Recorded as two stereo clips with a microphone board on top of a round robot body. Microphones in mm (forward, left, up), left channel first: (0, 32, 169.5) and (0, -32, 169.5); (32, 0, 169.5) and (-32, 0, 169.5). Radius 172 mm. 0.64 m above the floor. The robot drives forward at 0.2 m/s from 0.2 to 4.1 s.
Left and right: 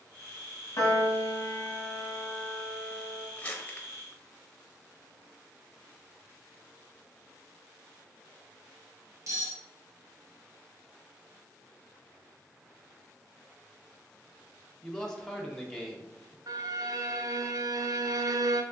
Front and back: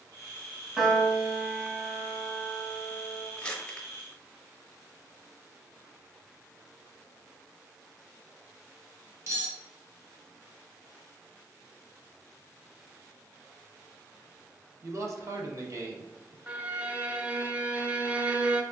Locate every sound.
0.8 s a piano: 105° left, 1.6 m; by 3.3 s 125° left, 1.8 m
3.4 s crumpling: 55° left, 1.1 m; by 3.9 s 65° left, 1.1 m
9.3 s cutlery clinking: 135° right, 1.5 m
14.8 s a man speaking: 170° left, 1.1 m
16.5 s a violin: 110° right, 0.6 m